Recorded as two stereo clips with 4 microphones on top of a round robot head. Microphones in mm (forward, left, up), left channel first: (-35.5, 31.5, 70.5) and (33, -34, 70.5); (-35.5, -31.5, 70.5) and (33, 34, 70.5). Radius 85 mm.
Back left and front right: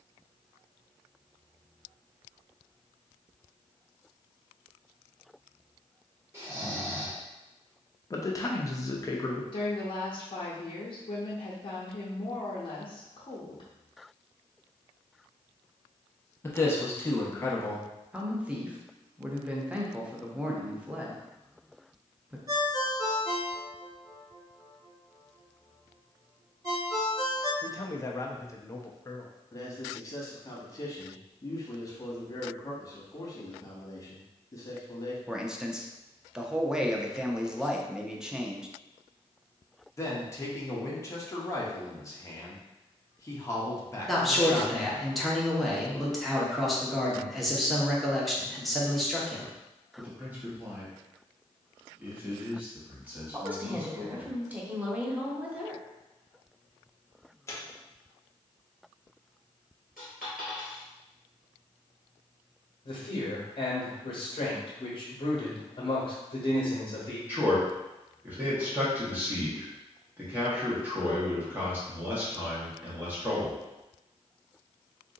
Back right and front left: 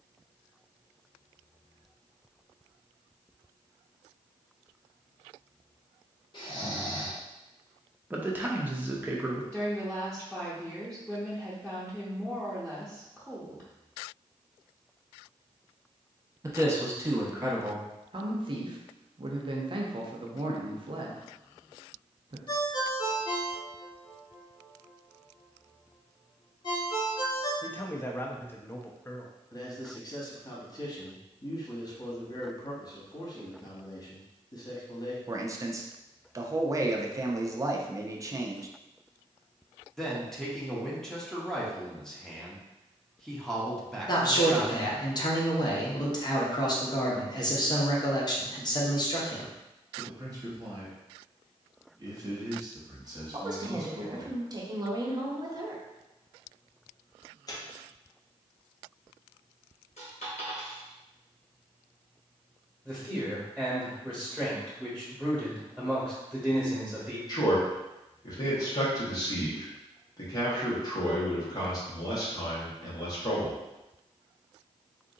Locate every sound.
6.3 s snoring: 100° right, 1.6 m
8.1 s a man speaking: 105° left, 0.5 m
9.5 s a woman speaking: 145° left, 0.8 m
16.4 s a man speaking: 85° left, 1.0 m
18.1 s a man speaking: 30° left, 0.8 m
22.5 s a ringtone: 95° right, 1.3 m
27.6 s a man speaking: 170° left, 0.5 m
29.5 s a man speaking: 175° right, 1.1 m
35.3 s a man speaking: 35° left, 0.6 m
40.0 s a man speaking: 145° left, 0.8 m
44.1 s a man speaking: 135° right, 1.0 m
50.0 s a man speaking: 20° left, 1.5 m
53.3 s a woman speaking: 25° left, 0.9 m
57.5 s tearing paper: 170° right, 0.9 m
60.0 s a dropped coin: 125° right, 1.5 m
62.9 s a man speaking: 140° left, 1.0 m
67.3 s a man speaking: 110° right, 1.2 m